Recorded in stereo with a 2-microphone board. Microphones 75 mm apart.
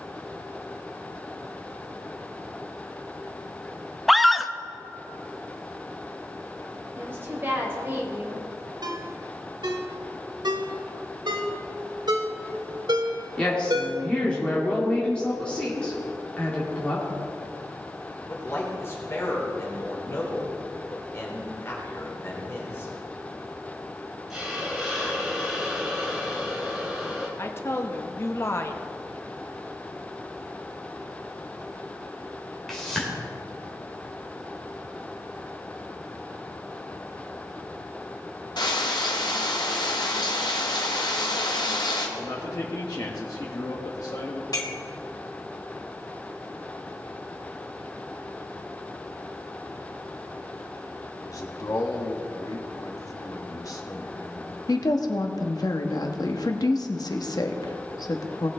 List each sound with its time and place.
4.1 s a scream: centre (ahead or behind), 0.5 m
6.9 s a woman speaking: 30° right (ahead or behind), 3.5 m
8.8 s a ringtone: 75° right (ahead or behind), 1.3 m
13.4 s a woman speaking: 15° left (ahead or behind), 2 m
18.3 s a man speaking: 35° left (ahead or behind), 3 m
24.3 s a hiss: 5° right (ahead or behind), 3.5 m
27.4 s a woman speaking: 35° left (ahead or behind), 1.0 m
32.7 s a whoosh: 5° left (ahead or behind), 3.5 m
38.6 s frying: 85° left, 2.0 m
42.2 s a man speaking: 55° left (ahead or behind), 1.4 m
44.5 s a clink: 55° left (ahead or behind), 2 m
51.2 s a man speaking: 55° left (ahead or behind), 1.5 m
54.7 s a woman speaking: 60° left (ahead or behind), 1.1 m